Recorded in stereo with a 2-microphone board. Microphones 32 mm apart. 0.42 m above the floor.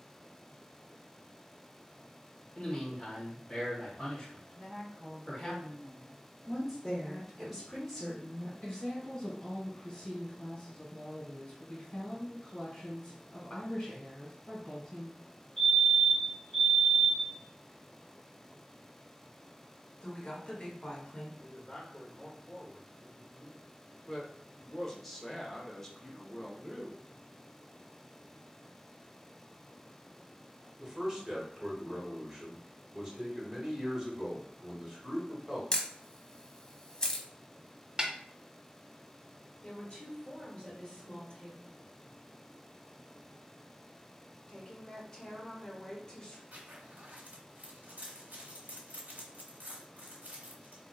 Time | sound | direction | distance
2.5 | a man speaking | 30° left (ahead or behind) | 1.4 m
4.5 | a woman speaking | 20° right (ahead or behind) | 0.8 m
6.5 | a woman speaking | 5° left (ahead or behind) | 1.1 m
8.6 | a woman speaking | 40° left (ahead or behind) | 2.0 m
15.6 | a fire alarm | 30° left (ahead or behind) | 1.9 m
20.0 | a woman speaking | 35° left (ahead or behind) | 1.3 m
21.4 | a man speaking | 25° left (ahead or behind) | 0.9 m
24.1 | a man speaking | 10° left (ahead or behind) | 0.7 m
30.8 | a man speaking | 5° right (ahead or behind) | 1.5 m
35.7 | a camera shutter | 25° left (ahead or behind) | 0.6 m
38.0 | a snare drum | 25° right (ahead or behind) | 0.5 m
39.6 | a woman speaking | 25° left (ahead or behind) | 1.7 m
44.5 | a woman speaking | 30° left (ahead or behind) | 1.5 m
46.5 | a zipper | 75° right (ahead or behind) | 1.0 m